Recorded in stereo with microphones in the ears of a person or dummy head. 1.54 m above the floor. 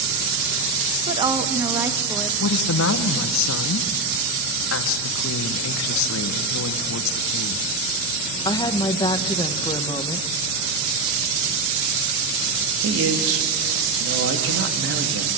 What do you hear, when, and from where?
1.1 s a woman speaking: 35° right (ahead or behind), 1.2 m; by 2.3 s 5° right (ahead or behind), 1.6 m
2.4 s a woman speaking: 80° left, 1.2 m
8.4 s a woman speaking: 20° left (ahead or behind), 0.9 m
12.8 s a man speaking: 75° right (ahead or behind), 2.5 m